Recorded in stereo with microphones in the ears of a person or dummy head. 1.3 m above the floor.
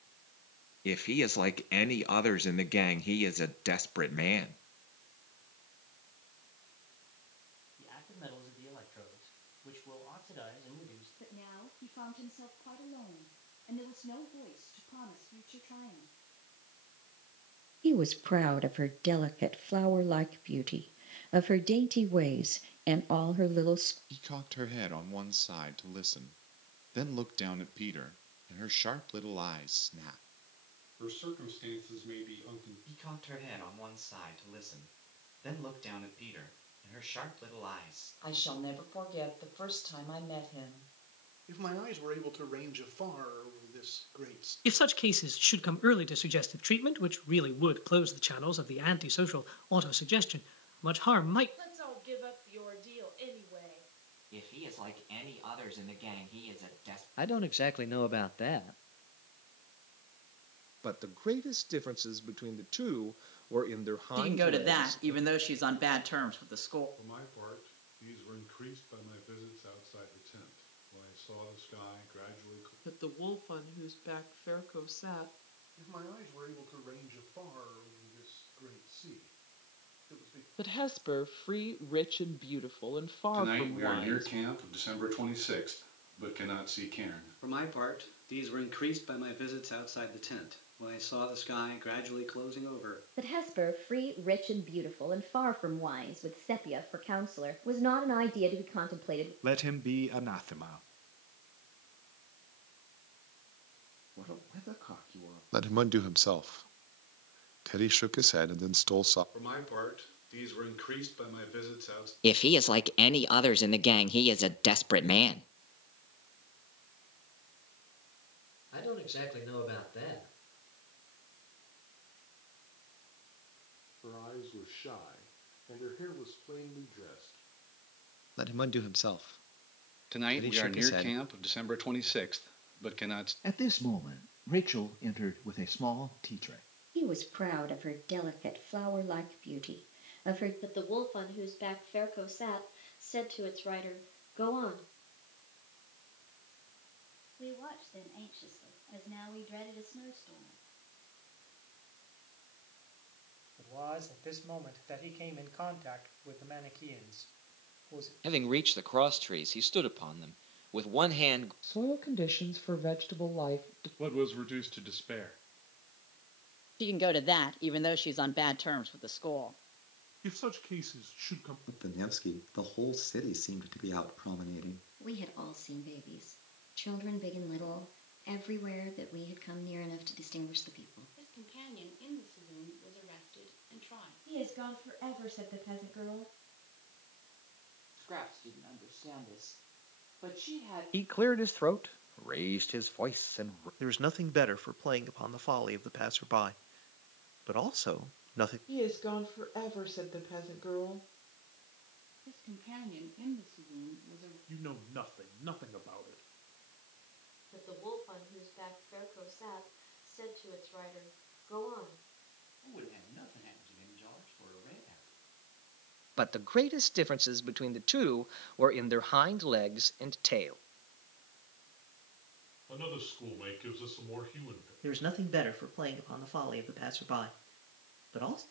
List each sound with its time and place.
0.8 s a man speaking: 55° left (ahead or behind), 0.9 m
7.8 s a man speaking: 15° left (ahead or behind), 8.5 m
11.2 s a woman speaking: 50° left (ahead or behind), 3 m
17.8 s a woman speaking: 40° right (ahead or behind), 1.3 m
24.1 s a man speaking: 30° right (ahead or behind), 1.3 m
31.0 s a man speaking: 50° right (ahead or behind), 7.5 m
32.9 s a man speaking: centre (ahead or behind), 6.5 m
38.2 s a woman speaking: 25° left (ahead or behind), 5 m
41.5 s a man speaking: 55° right (ahead or behind), 5 m
44.6 s a man speaking: 75° left (ahead or behind), 0.9 m
51.6 s a woman speaking: 50° right (ahead or behind), 5 m
54.3 s a man speaking: 30° right (ahead or behind), 7.5 m
57.2 s a man speaking: 50° left (ahead or behind), 0.8 m
60.8 s a man speaking: 20° right (ahead or behind), 0.7 m
64.2 s a woman speaking: 85° right, 1.8 m
67.0 s a man speaking: 70° left (ahead or behind), 3.5 m
72.8 s a woman speaking: 85° left, 1.9 m
75.8 s a man speaking: 15° right (ahead or behind), 5.5 m
80.6 s a woman speaking: 25° left (ahead or behind), 1.0 m
83.3 s a man speaking: 60° right (ahead or behind), 7 m
87.4 s a man speaking: 75° left (ahead or behind), 3.5 m
93.2 s a woman speaking: 40° right (ahead or behind), 1.6 m
99.4 s a man speaking: 75° right (ahead or behind), 1.2 m
104.2 s a man speaking: 65° right (ahead or behind), 2.5 m
105.5 s a man speaking: 80° right, 0.6 m
109.3 s a man speaking: 75° left (ahead or behind), 6 m
112.2 s a man speaking: 30° left (ahead or behind), 0.6 m
118.7 s a man speaking: 70° left (ahead or behind), 5.5 m
124.0 s a man speaking: 35° left (ahead or behind), 3 m
128.4 s a man speaking: 65° left (ahead or behind), 0.7 m
130.1 s a man speaking: centre (ahead or behind), 1.6 m
133.4 s a man speaking: 15° left (ahead or behind), 1.2 m
136.9 s a woman speaking: 45° right (ahead or behind), 3 m
140.6 s a woman speaking: 45° left (ahead or behind), 3.5 m
147.4 s a woman speaking: 15° left (ahead or behind), 9 m
153.6 s a man speaking: 20° right (ahead or behind), 3.5 m
158.2 s a man speaking: 35° right (ahead or behind), 0.9 m
161.6 s a woman speaking: 20° left (ahead or behind), 1.4 m
164.0 s a man speaking: 5° right (ahead or behind), 1.9 m
166.8 s a woman speaking: 20° left (ahead or behind), 0.5 m
170.2 s a man speaking: 85° right, 1.3 m
171.7 s a man speaking: 80° left, 2 m
175.0 s a woman speaking: 60° left (ahead or behind), 3 m
181.2 s a woman speaking: 35° left (ahead or behind), 5 m
184.3 s a woman speaking: 65° right (ahead or behind), 6.5 m
188.0 s a woman speaking: 15° right (ahead or behind), 4 m
190.9 s a man speaking: 15° left (ahead or behind), 0.7 m
193.8 s a man speaking: 60° right (ahead or behind), 0.7 m
198.7 s a woman speaking: 25° left (ahead or behind), 4.5 m
202.3 s a woman speaking: 50° right (ahead or behind), 3 m
204.5 s a man speaking: 60° right (ahead or behind), 1.9 m
207.5 s a woman speaking: 20° left (ahead or behind), 9.5 m
212.6 s a man speaking: 45° left (ahead or behind), 7 m
216.2 s a man speaking: 50° right (ahead or behind), 0.6 m
222.7 s a man speaking: 10° left (ahead or behind), 9 m
224.8 s a man speaking: 80° right, 2.5 m